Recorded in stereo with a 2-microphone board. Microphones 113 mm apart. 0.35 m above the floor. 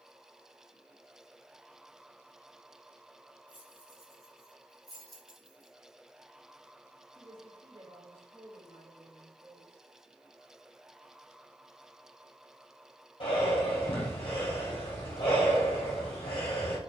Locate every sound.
3.5 s keys jangling: 15° left (ahead or behind), 3.5 m; by 5.8 s 40° left (ahead or behind), 4 m
7.2 s a woman speaking: 45° right (ahead or behind), 1.9 m
13.2 s breathing: 50° left (ahead or behind), 3.5 m